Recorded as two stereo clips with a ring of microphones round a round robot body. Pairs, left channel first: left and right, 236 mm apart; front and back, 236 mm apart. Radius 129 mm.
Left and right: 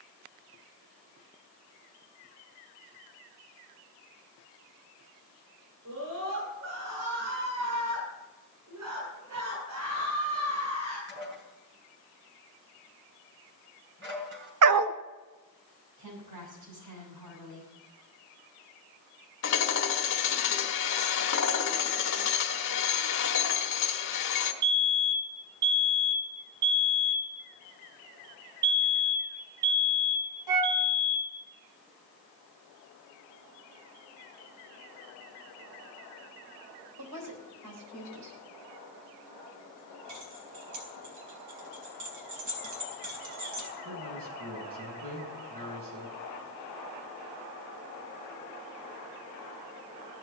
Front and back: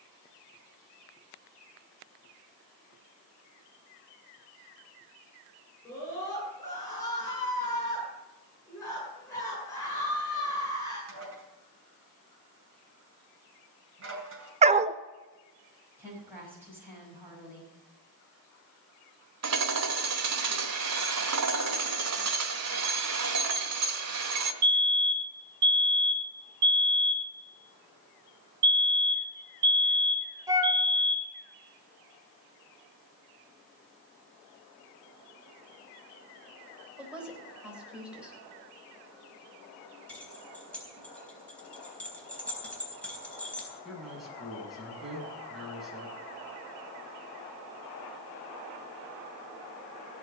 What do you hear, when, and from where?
5.8 s a scream: 75° right, 9 m
11.1 s dishes clattering: 140° right, 4.5 m
14.6 s a dog barking: 120° right, 0.6 m
16.0 s a woman speaking: 100° right, 6.5 m
19.4 s hammering: 140° left, 1.4 m
24.6 s a fire alarm: 140° right, 3.5 m
30.5 s a flute: 105° right, 1.9 m
37.0 s a woman speaking: 95° right, 4 m
40.1 s keys jangling: 85° right, 4.5 m
43.9 s a man speaking: 90° right, 6 m